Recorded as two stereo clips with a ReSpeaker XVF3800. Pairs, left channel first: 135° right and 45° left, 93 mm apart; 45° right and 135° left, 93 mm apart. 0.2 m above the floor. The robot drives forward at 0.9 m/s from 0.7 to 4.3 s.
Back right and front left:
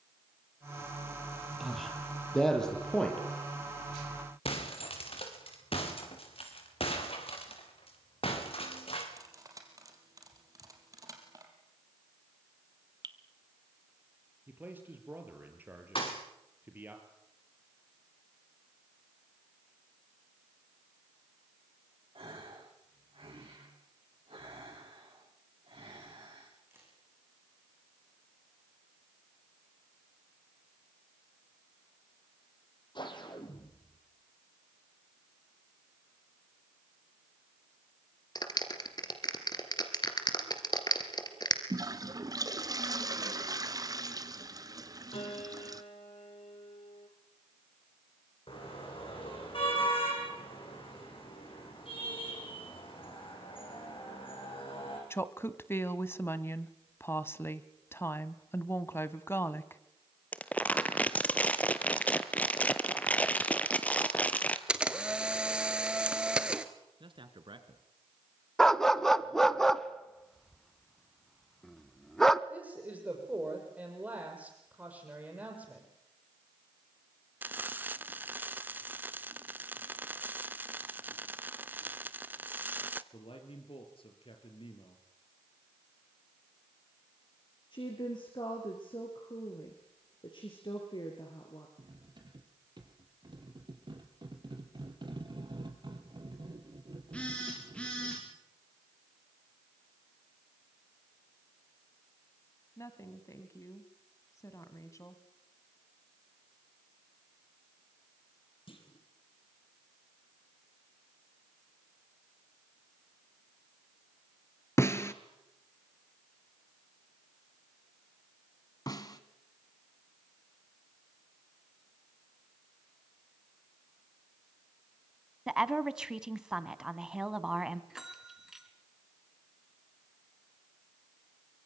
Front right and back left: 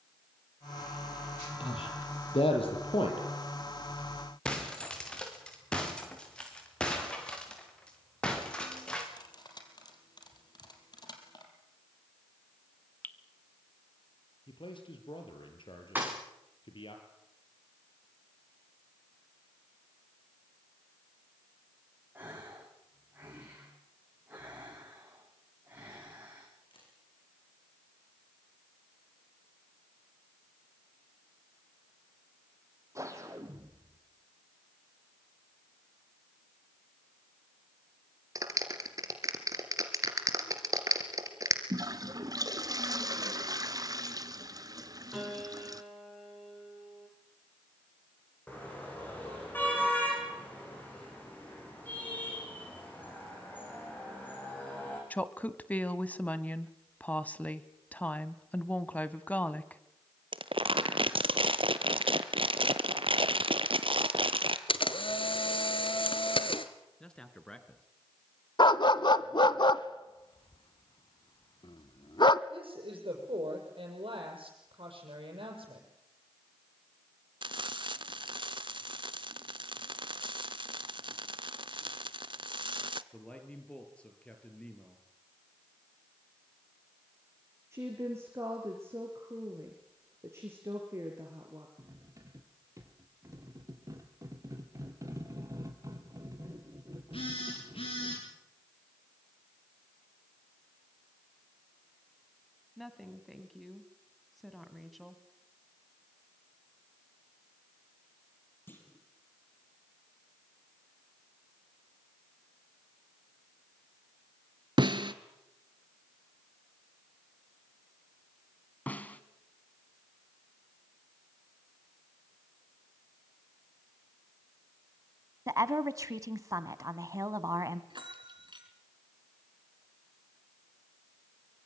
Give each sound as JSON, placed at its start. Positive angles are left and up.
{"t": 1.6, "sound": "a man speaking", "azimuth_deg": -45, "distance_m": 6.5}
{"t": 4.5, "sound": "breaking glass", "azimuth_deg": -125, "distance_m": 5.5}
{"t": 9.2, "sound": "cutlery clinking", "azimuth_deg": -5, "distance_m": 4.0}
{"t": 13.0, "sound": "dripping", "azimuth_deg": 20, "distance_m": 1.0}
{"t": 14.5, "sound": "a man speaking", "azimuth_deg": -25, "distance_m": 4.5}
{"t": 15.9, "sound": "a thud", "azimuth_deg": -155, "distance_m": 5.0}
{"t": 22.1, "sound": "a gasp", "azimuth_deg": 65, "distance_m": 7.5}
{"t": 26.7, "sound": "a camera shutter", "azimuth_deg": -20, "distance_m": 8.5}
{"t": 33.0, "sound": "a whoosh", "azimuth_deg": -170, "distance_m": 3.0}
{"t": 38.4, "sound": "a clap", "azimuth_deg": -175, "distance_m": 2.5}
{"t": 41.7, "sound": "a toilet flushing", "azimuth_deg": 90, "distance_m": 1.2}
{"t": 45.1, "sound": "a piano", "azimuth_deg": -135, "distance_m": 4.5}
{"t": 48.5, "sound": "a car horn", "azimuth_deg": -115, "distance_m": 8.0}
{"t": 55.1, "sound": "a woman speaking", "azimuth_deg": -100, "distance_m": 1.1}
{"t": 60.3, "sound": "crumpling", "azimuth_deg": 150, "distance_m": 1.2}
{"t": 64.7, "sound": "a camera shutter", "azimuth_deg": -35, "distance_m": 1.2}
{"t": 67.0, "sound": "a man speaking", "azimuth_deg": 35, "distance_m": 2.5}
{"t": 68.6, "sound": "a dog barking", "azimuth_deg": -50, "distance_m": 0.7}
{"t": 72.5, "sound": "a woman speaking", "azimuth_deg": 115, "distance_m": 6.0}
{"t": 77.4, "sound": "frying", "azimuth_deg": 115, "distance_m": 0.7}
{"t": 83.1, "sound": "a man speaking", "azimuth_deg": -125, "distance_m": 3.5}
{"t": 87.7, "sound": "a woman speaking", "azimuth_deg": -165, "distance_m": 3.5}
{"t": 91.8, "sound": "cutlery clinking", "azimuth_deg": 80, "distance_m": 3.0}
{"t": 97.1, "sound": "a phone buzzing", "azimuth_deg": -55, "distance_m": 8.5}
{"t": 102.8, "sound": "a woman speaking", "azimuth_deg": -135, "distance_m": 1.6}
{"t": 108.7, "sound": "a clunk", "azimuth_deg": -115, "distance_m": 4.5}
{"t": 114.8, "sound": "a snare drum", "azimuth_deg": 165, "distance_m": 1.1}
{"t": 118.9, "sound": "a snare drum", "azimuth_deg": -110, "distance_m": 1.5}
{"t": 125.5, "sound": "a woman speaking", "azimuth_deg": 120, "distance_m": 1.3}
{"t": 127.9, "sound": "a bell", "azimuth_deg": 130, "distance_m": 2.5}